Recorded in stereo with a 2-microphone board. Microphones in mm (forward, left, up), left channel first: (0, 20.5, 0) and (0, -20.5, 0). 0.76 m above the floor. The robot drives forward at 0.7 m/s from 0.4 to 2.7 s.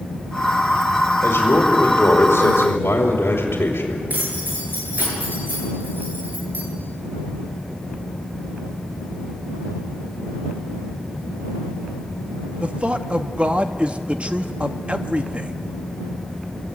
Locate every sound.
1.2 s a man speaking: 75° left (ahead or behind), 3 m; by 4.0 s 70° left (ahead or behind), 3 m
4.1 s keys jangling: 45° right (ahead or behind), 9 m
12.6 s a man speaking: 30° right (ahead or behind), 0.7 m